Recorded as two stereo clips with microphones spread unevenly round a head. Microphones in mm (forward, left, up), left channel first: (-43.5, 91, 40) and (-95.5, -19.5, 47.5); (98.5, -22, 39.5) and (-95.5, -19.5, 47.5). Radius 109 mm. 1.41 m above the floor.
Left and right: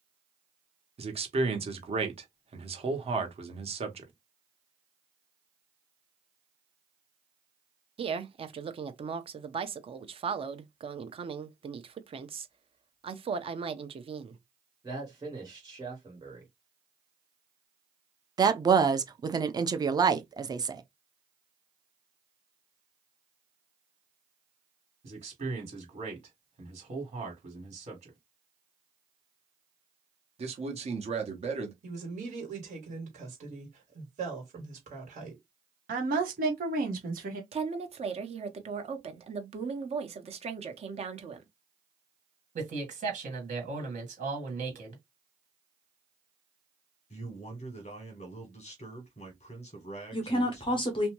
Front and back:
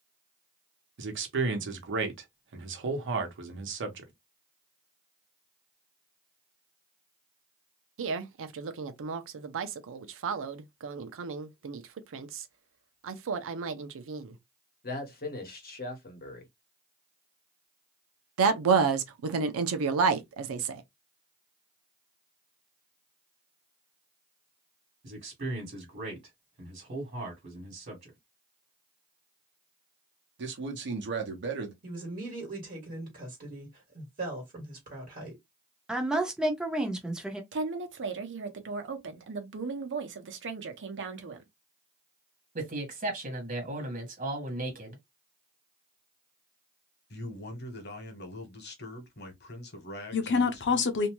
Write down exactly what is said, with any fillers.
His experience is great, and his whole heart was in his subject. Here, after looking at the marks of the bicycle which followed, going and coming, the neat footprints, I thought I might intervene. That finished Shaphambury. That was within an inch of your life, as they say. His experience is great, and his whole heart was in his subject. This wood seems rather better. He was immediately taken into custody and fell from his proud height. I must make arrangements for him. Ten minutes later, he heard the door opened, and the booming voice of the stranger came down to him. With the exception of their ornaments, all were naked. You wonder that I am a little disturbed, my prince of rags? You cannot possibly...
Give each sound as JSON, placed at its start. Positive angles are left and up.
{"t": 1.0, "sound": "a man speaking", "azimuth_deg": -155, "distance_m": 1.0}
{"t": 8.0, "sound": "a woman speaking", "azimuth_deg": -160, "distance_m": 0.7}
{"t": 14.8, "sound": "a man speaking", "azimuth_deg": -45, "distance_m": 1.2}
{"t": 18.4, "sound": "a woman speaking", "azimuth_deg": -175, "distance_m": 0.6}
{"t": 25.0, "sound": "a man speaking", "azimuth_deg": -140, "distance_m": 1.5}
{"t": 30.4, "sound": "a man speaking", "azimuth_deg": -150, "distance_m": 0.9}
{"t": 31.8, "sound": "a woman speaking", "azimuth_deg": -135, "distance_m": 1.4}
{"t": 35.9, "sound": "a woman speaking", "azimuth_deg": -95, "distance_m": 0.9}
{"t": 37.5, "sound": "a woman speaking", "azimuth_deg": -150, "distance_m": 0.9}
{"t": 42.5, "sound": "a man speaking", "azimuth_deg": -130, "distance_m": 1.7}
{"t": 47.1, "sound": "a man speaking", "azimuth_deg": 30, "distance_m": 1.1}
{"t": 50.1, "sound": "a woman speaking", "azimuth_deg": 15, "distance_m": 0.7}